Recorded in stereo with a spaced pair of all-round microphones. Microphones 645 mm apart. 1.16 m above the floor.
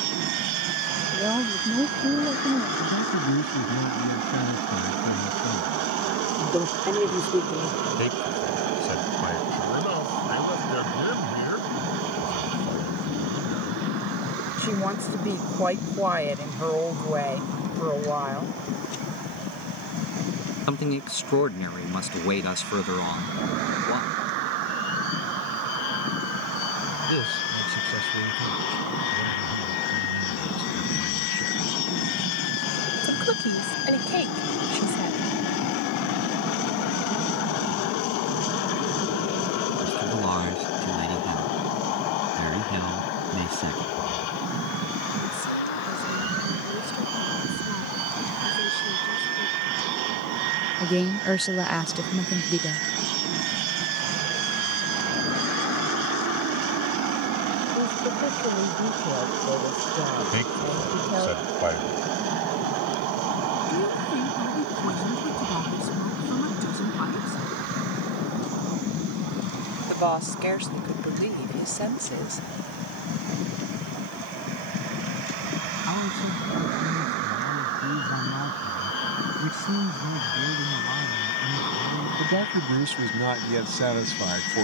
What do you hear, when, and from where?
1.1 s a woman speaking: 5° right (ahead or behind)
2.8 s a man speaking: 40° left (ahead or behind)
6.4 s a man speaking: 5° right (ahead or behind)
8.0 s a man speaking: 75° right (ahead or behind)
9.5 s a man speaking: 50° right (ahead or behind)
14.6 s a woman speaking: 5° right (ahead or behind)
20.7 s a man speaking: 25° left (ahead or behind)
27.1 s a man speaking: 80° right
33.0 s a woman speaking: 50° left (ahead or behind)
39.8 s a man speaking: 25° right (ahead or behind)
45.2 s a woman speaking: 90° right
50.8 s a woman speaking: centre (ahead or behind)
57.8 s a woman speaking: 70° right (ahead or behind)
60.3 s a man speaking: 60° right (ahead or behind)
63.7 s a woman speaking: 25° left (ahead or behind)
69.9 s a woman speaking: 60° right (ahead or behind)
75.9 s a man speaking: 25° right (ahead or behind)
82.2 s a man speaking: 40° right (ahead or behind)